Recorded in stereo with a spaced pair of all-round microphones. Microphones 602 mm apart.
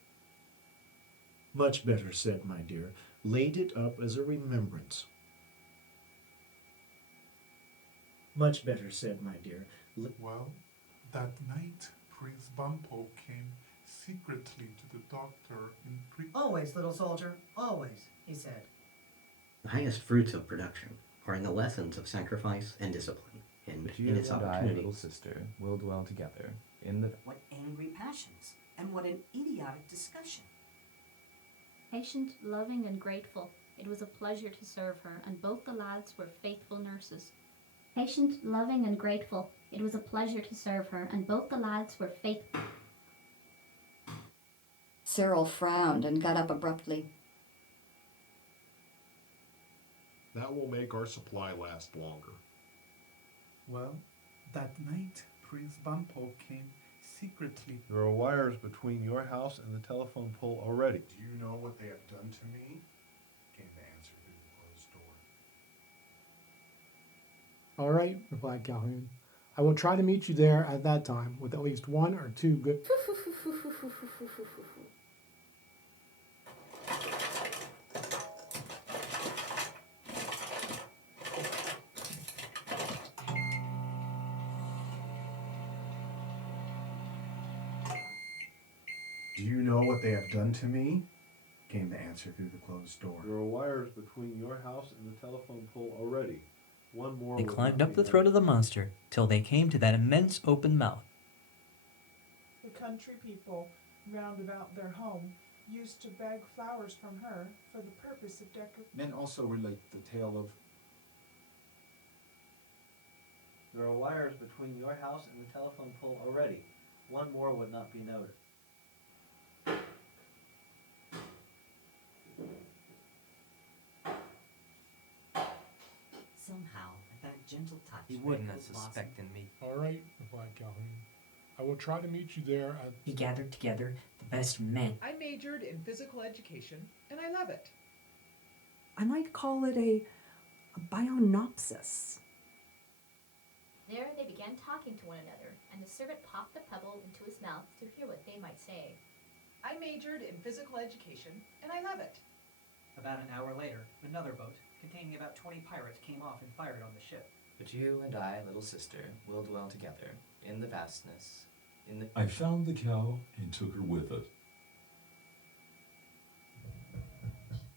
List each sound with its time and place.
1.5 s a man speaking: 30° right (ahead or behind), 0.9 m
8.3 s a man speaking: 20° right (ahead or behind), 1.5 m
10.2 s a man speaking: 45° right (ahead or behind), 1.6 m
16.3 s a man speaking: 80° right, 3.5 m
19.6 s a man speaking: 20° right (ahead or behind), 1.0 m
23.8 s a man speaking: 55° right (ahead or behind), 0.5 m
27.2 s a man speaking: 40° right (ahead or behind), 1.3 m
31.9 s a woman speaking: 25° right (ahead or behind), 0.9 m
38.0 s a woman speaking: 25° right (ahead or behind), 0.9 m
42.5 s a man speaking: 30° left (ahead or behind), 0.7 m
45.1 s a woman speaking: 10° left (ahead or behind), 0.9 m
50.3 s a man speaking: 30° left (ahead or behind), 0.6 m
53.7 s a man speaking: 65° right (ahead or behind), 1.2 m
57.9 s a man speaking: 55° right (ahead or behind), 0.6 m
61.1 s a man speaking: 65° right (ahead or behind), 3.5 m
67.8 s a man speaking: 5° left (ahead or behind), 0.5 m
72.8 s laughter: 5° right (ahead or behind), 1.3 m
76.5 s a drawer: 15° right (ahead or behind), 1.7 m
83.2 s a microwave: 35° right (ahead or behind), 1.6 m
89.4 s a man speaking: 75° right (ahead or behind), 1.6 m
93.2 s a man speaking: 5° left (ahead or behind), 1.1 m
97.4 s a man speaking: 60° left (ahead or behind), 0.6 m
102.6 s a woman speaking: 55° right (ahead or behind), 1.2 m
108.9 s a man speaking: 70° right (ahead or behind), 2 m
113.7 s a man speaking: 50° right (ahead or behind), 2.5 m
119.7 s a man speaking: 45° right (ahead or behind), 1.9 m
126.4 s a man speaking: 60° right (ahead or behind), 2 m
128.1 s a man speaking: 40° right (ahead or behind), 0.6 m
129.6 s a man speaking: 65° right (ahead or behind), 0.7 m
133.1 s a man speaking: 50° right (ahead or behind), 2.5 m
135.0 s a woman speaking: 15° left (ahead or behind), 0.9 m
139.0 s a woman speaking: 5° right (ahead or behind), 0.8 m
143.9 s a woman speaking: 90° right, 2.5 m
149.6 s a woman speaking: 55° right (ahead or behind), 3.5 m
153.0 s a man speaking: 60° right (ahead or behind), 1.8 m
157.6 s a man speaking: 45° right (ahead or behind), 1.4 m
162.2 s a man speaking: 65° right (ahead or behind), 2.5 m
166.6 s tapping: 60° right (ahead or behind), 2.5 m